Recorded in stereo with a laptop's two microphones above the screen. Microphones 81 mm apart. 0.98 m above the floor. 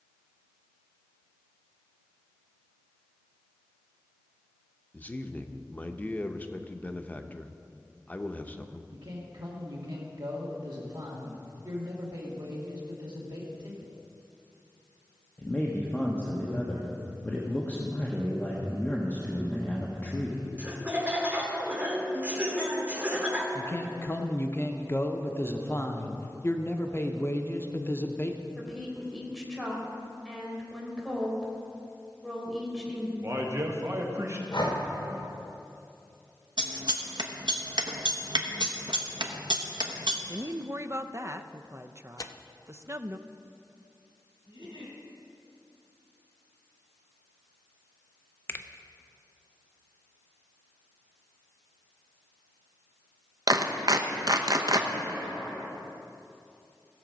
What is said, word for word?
This evening, my dear respected benefactor, I will have supper. You can't come, you can't go, and there's a fine. You're never paid wages, but there's a big ticket. It may be fun to the other, but it looks mightily like a nervous to a man up a tree. You can't come, you can't go, but there's a fine. You're never paid wages, but there's a bake. Repeat with each chop, and when cold, roll each in. Why, Jeff, I appreciate it. You needn't worry about that, replied Chop. The snub nook.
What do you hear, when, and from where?
4.9 s a man speaking: 20° left (ahead or behind), 0.5 m
8.9 s a man speaking: 65° right (ahead or behind), 2 m
15.4 s a man speaking: 20° left (ahead or behind), 1.4 m
20.6 s laughter: 20° right (ahead or behind), 3 m
23.6 s a man speaking: 30° left (ahead or behind), 0.6 m
28.6 s a woman speaking: 5° left (ahead or behind), 3.5 m
33.2 s a man speaking: 35° right (ahead or behind), 1.5 m
34.5 s breathing: 65° left (ahead or behind), 2.5 m
36.6 s scissors: 65° right (ahead or behind), 0.9 m
40.3 s a woman speaking: 35° right (ahead or behind), 0.5 m
42.2 s tearing paper: 50° left (ahead or behind), 0.6 m
44.5 s a giggle: 65° left (ahead or behind), 4 m
48.5 s a finger snap: 30° left (ahead or behind), 0.7 m
53.5 s a clap: 50° right (ahead or behind), 0.8 m